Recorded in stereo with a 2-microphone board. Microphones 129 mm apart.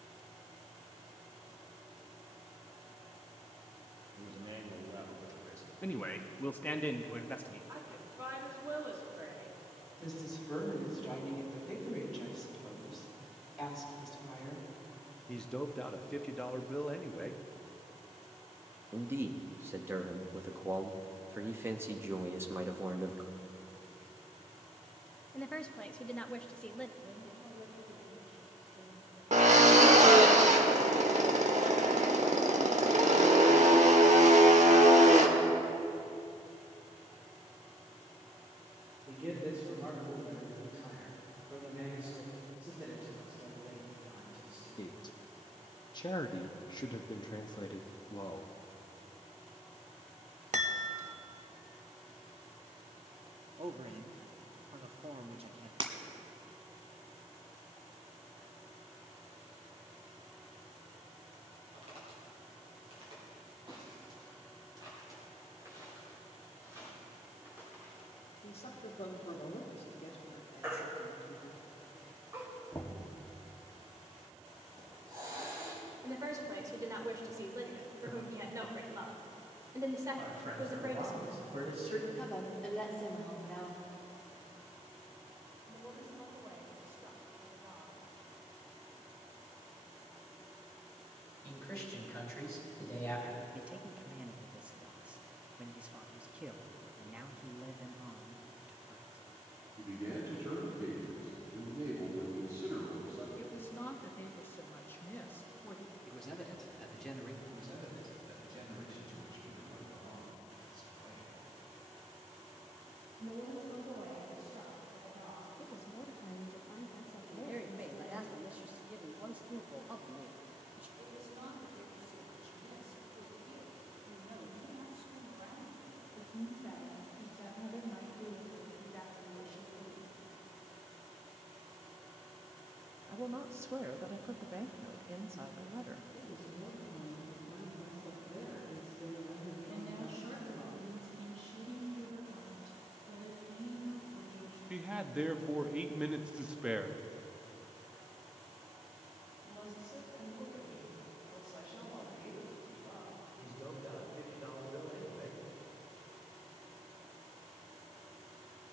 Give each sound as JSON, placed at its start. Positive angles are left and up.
{"t": 4.2, "sound": "a man speaking", "side_deg": -35, "distance_m": 0.9}
{"t": 5.8, "sound": "a man speaking", "side_deg": 15, "distance_m": 0.5}
{"t": 7.7, "sound": "a woman speaking", "side_deg": -20, "distance_m": 1.7}
{"t": 10.0, "sound": "a woman speaking", "side_deg": 0, "distance_m": 2.5}
{"t": 15.3, "sound": "a man speaking", "side_deg": 5, "distance_m": 0.7}
{"t": 18.9, "sound": "a man speaking", "side_deg": -20, "distance_m": 0.7}
{"t": 25.3, "sound": "a woman speaking", "side_deg": 10, "distance_m": 0.6}
{"t": 27.0, "sound": "a woman speaking", "side_deg": -35, "distance_m": 1.7}
{"t": 29.3, "sound": "a drill", "side_deg": -65, "distance_m": 1.0}
{"t": 39.1, "sound": "a man speaking", "side_deg": -15, "distance_m": 2.5}
{"t": 44.8, "sound": "a man speaking", "side_deg": 35, "distance_m": 0.5}
{"t": 50.5, "sound": "a chime", "side_deg": -70, "distance_m": 0.6}
{"t": 53.6, "sound": "a man speaking", "side_deg": -50, "distance_m": 0.8}
{"t": 55.8, "sound": "breaking glass", "side_deg": -45, "distance_m": 1.0}
{"t": 61.7, "sound": "footsteps", "side_deg": -55, "distance_m": 5.0}
{"t": 68.4, "sound": "a man speaking", "side_deg": 55, "distance_m": 1.4}
{"t": 70.6, "sound": "a baby crying", "side_deg": -20, "distance_m": 2.0}
{"t": 72.7, "sound": "knocking", "side_deg": 15, "distance_m": 1.0}
{"t": 74.7, "sound": "a hiss", "side_deg": -30, "distance_m": 3.5}
{"t": 76.0, "sound": "a woman speaking", "side_deg": -25, "distance_m": 1.9}
{"t": 80.2, "sound": "a man speaking", "side_deg": -55, "distance_m": 4.0}
{"t": 82.2, "sound": "a woman speaking", "side_deg": 5, "distance_m": 1.3}
{"t": 85.7, "sound": "a woman speaking", "side_deg": -20, "distance_m": 2.5}
{"t": 91.4, "sound": "a man speaking", "side_deg": 5, "distance_m": 3.0}
{"t": 93.5, "sound": "a man speaking", "side_deg": -10, "distance_m": 0.8}
{"t": 99.8, "sound": "a man speaking", "side_deg": -25, "distance_m": 1.9}
{"t": 103.4, "sound": "a woman speaking", "side_deg": 15, "distance_m": 1.0}
{"t": 106.1, "sound": "a man speaking", "side_deg": 5, "distance_m": 1.6}
{"t": 107.5, "sound": "a man speaking", "side_deg": -35, "distance_m": 4.5}
{"t": 113.2, "sound": "a woman speaking", "side_deg": -65, "distance_m": 3.0}
{"t": 115.6, "sound": "a woman speaking", "side_deg": 20, "distance_m": 0.9}
{"t": 117.3, "sound": "a man speaking", "side_deg": -10, "distance_m": 0.9}
{"t": 121.0, "sound": "a woman speaking", "side_deg": -50, "distance_m": 2.0}
{"t": 126.2, "sound": "a woman speaking", "side_deg": -5, "distance_m": 3.5}
{"t": 133.1, "sound": "a woman speaking", "side_deg": -20, "distance_m": 0.6}
{"t": 136.1, "sound": "a woman speaking", "side_deg": -35, "distance_m": 5.5}
{"t": 139.7, "sound": "a woman speaking", "side_deg": -60, "distance_m": 4.5}
{"t": 144.7, "sound": "a man speaking", "side_deg": -10, "distance_m": 0.6}
{"t": 149.4, "sound": "a woman speaking", "side_deg": -10, "distance_m": 3.0}
{"t": 153.4, "sound": "a man speaking", "side_deg": -15, "distance_m": 3.5}